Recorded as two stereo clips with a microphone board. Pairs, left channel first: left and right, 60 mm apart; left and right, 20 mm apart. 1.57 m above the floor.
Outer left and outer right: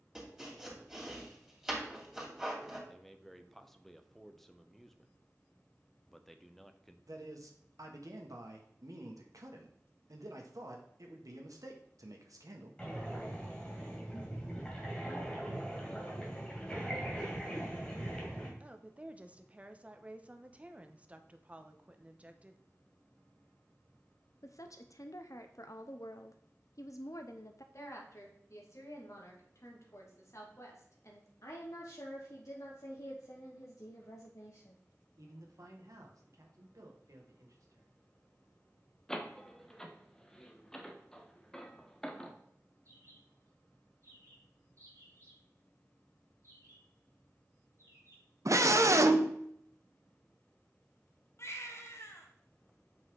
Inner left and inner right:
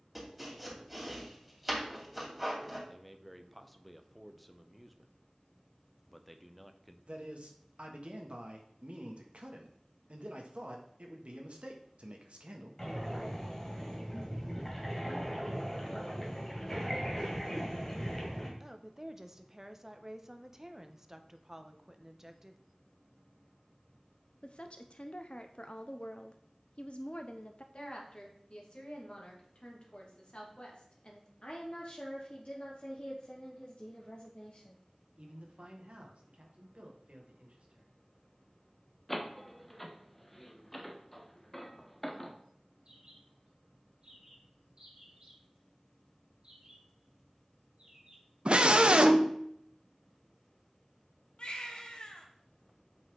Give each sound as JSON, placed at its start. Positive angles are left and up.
{"t": 0.1, "sound": "chopping", "side_deg": -10, "distance_m": 2.5}
{"t": 2.9, "sound": "a man speaking", "side_deg": 5, "distance_m": 0.7}
{"t": 7.1, "sound": "a man speaking", "side_deg": -75, "distance_m": 1.5}
{"t": 12.8, "sound": "breathing", "side_deg": 15, "distance_m": 2.0}
{"t": 18.6, "sound": "a woman speaking", "side_deg": -25, "distance_m": 0.7}
{"t": 24.4, "sound": "a woman speaking", "side_deg": 70, "distance_m": 0.6}
{"t": 27.7, "sound": "a woman speaking", "side_deg": 60, "distance_m": 2.0}
{"t": 31.4, "sound": "a woman speaking", "side_deg": 70, "distance_m": 1.1}
{"t": 35.2, "sound": "a man speaking", "side_deg": -70, "distance_m": 1.7}
{"t": 39.1, "sound": "a door slam", "side_deg": 10, "distance_m": 0.9}
{"t": 42.9, "sound": "a bird", "side_deg": -50, "distance_m": 4.5}
{"t": 48.5, "sound": "a scream", "side_deg": -60, "distance_m": 0.8}
{"t": 51.4, "sound": "a baby crying", "side_deg": 50, "distance_m": 1.1}